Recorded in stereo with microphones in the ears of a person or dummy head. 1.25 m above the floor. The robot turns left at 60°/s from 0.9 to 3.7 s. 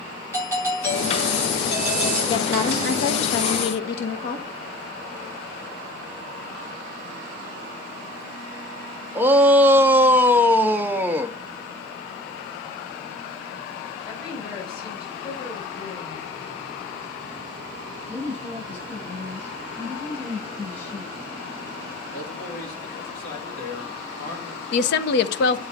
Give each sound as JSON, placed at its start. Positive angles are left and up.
{"t": 0.3, "sound": "a doorbell", "azimuth_deg": -165, "distance_m": 4.0}
{"t": 2.3, "sound": "a woman speaking", "azimuth_deg": 145, "distance_m": 1.0}
{"t": 9.2, "sound": "a shout", "side_deg": -15, "distance_m": 0.6}
{"t": 14.1, "sound": "a woman speaking", "side_deg": 30, "distance_m": 4.5}
{"t": 18.1, "sound": "a woman speaking", "side_deg": 15, "distance_m": 6.0}
{"t": 22.1, "sound": "a man speaking", "side_deg": 65, "distance_m": 2.5}
{"t": 24.7, "sound": "a woman speaking", "side_deg": 60, "distance_m": 0.7}